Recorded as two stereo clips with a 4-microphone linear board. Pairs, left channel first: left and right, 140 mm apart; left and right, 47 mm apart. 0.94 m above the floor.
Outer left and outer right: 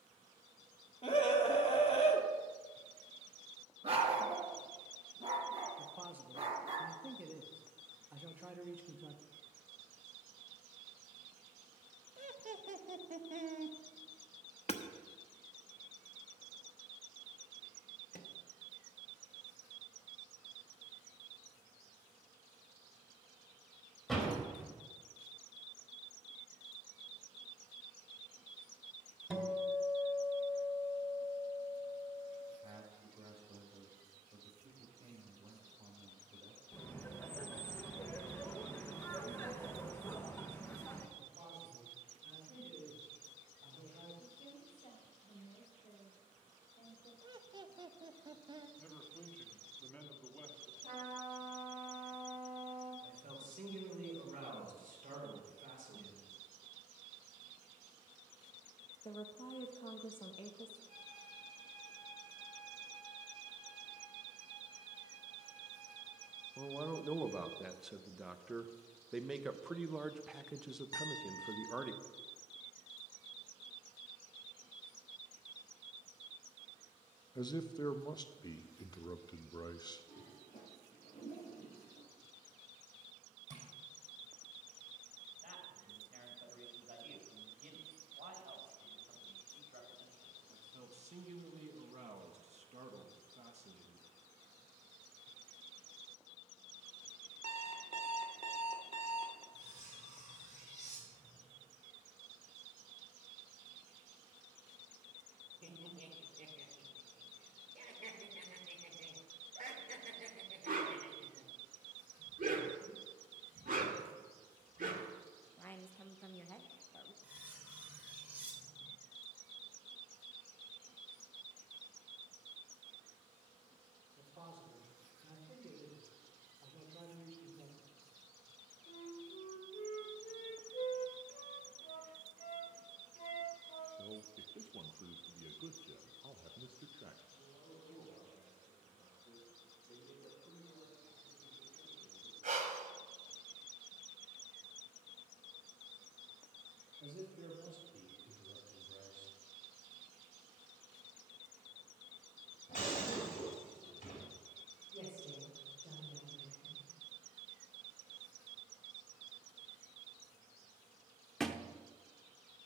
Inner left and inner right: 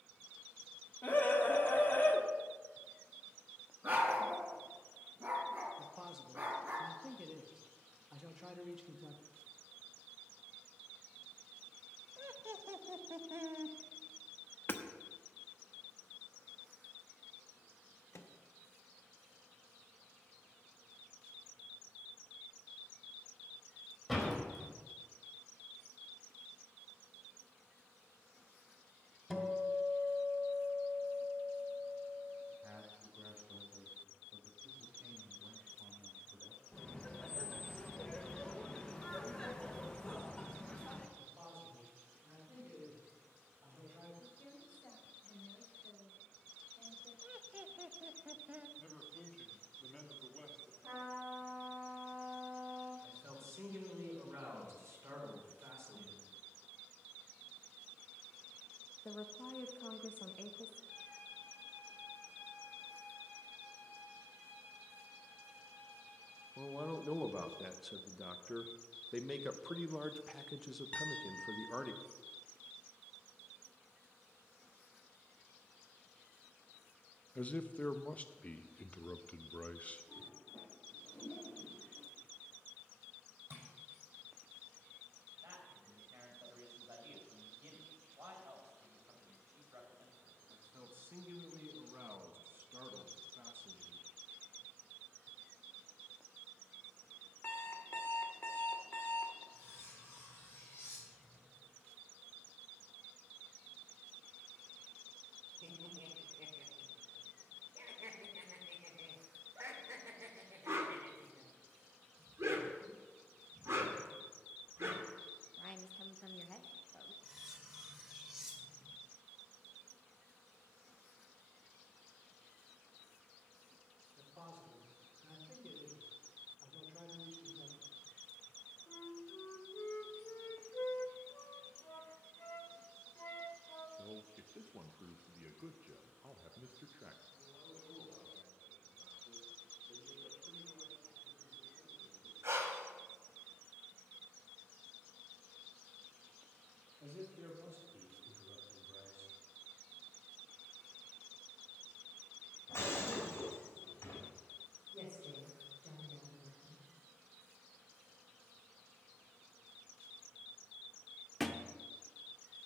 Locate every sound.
1.0 s a scream: 45° left (ahead or behind), 2 m
3.8 s a dog barking: 45° right (ahead or behind), 3 m
5.8 s a man speaking: 15° right (ahead or behind), 0.9 m
12.2 s laughter: 65° right (ahead or behind), 0.8 m
14.7 s hammering: 50° left (ahead or behind), 0.9 m
18.1 s a microwave: 80° left, 0.9 m
24.1 s a door slam: centre (ahead or behind), 4 m
29.3 s a guitar: 5° right (ahead or behind), 2.5 m
32.6 s a man speaking: 40° right (ahead or behind), 4 m
36.7 s laughter: 15° left (ahead or behind), 1.0 m
41.2 s a man speaking: 60° right (ahead or behind), 5 m
44.2 s a woman speaking: 50° left (ahead or behind), 2.5 m
47.2 s laughter: 30° right (ahead or behind), 0.8 m
48.8 s a man speaking: 10° left (ahead or behind), 1.5 m
50.8 s a trumpet: 50° right (ahead or behind), 4.5 m
53.0 s a man speaking: 70° right (ahead or behind), 3.5 m
59.0 s a woman speaking: 40° left (ahead or behind), 1.1 m
60.9 s a violin: 45° right (ahead or behind), 4.5 m
66.6 s a man speaking: 5° right (ahead or behind), 0.7 m
70.9 s a piano: 30° left (ahead or behind), 0.6 m
77.3 s a man speaking: 30° left (ahead or behind), 0.6 m
80.1 s a toilet flushing: 60° left (ahead or behind), 7 m
83.5 s tapping: 55° right (ahead or behind), 6.5 m
85.4 s a man speaking: 80° right, 4 m
90.5 s a man speaking: 50° right (ahead or behind), 1.4 m
97.4 s an alarm clock: 45° left (ahead or behind), 1.5 m
99.5 s cutlery clinking: 50° left (ahead or behind), 6.5 m
105.6 s laughter: 70° right (ahead or behind), 2.5 m
110.7 s a whoosh: 75° right (ahead or behind), 1.6 m
115.6 s a woman speaking: 15° left (ahead or behind), 0.8 m
117.2 s cutlery clinking: 10° right (ahead or behind), 1.9 m
124.2 s a man speaking: 40° right (ahead or behind), 3 m
128.9 s a flute: 70° left (ahead or behind), 1.2 m
134.0 s a man speaking: 40° right (ahead or behind), 0.6 m
137.3 s a man speaking: 65° left (ahead or behind), 5.5 m
142.4 s breathing: 70° right (ahead or behind), 1.5 m
147.0 s a man speaking: 70° right (ahead or behind), 2 m
152.7 s breaking glass: 75° left (ahead or behind), 3 m
154.9 s a woman speaking: 40° right (ahead or behind), 3.5 m
161.4 s a thud: centre (ahead or behind), 0.9 m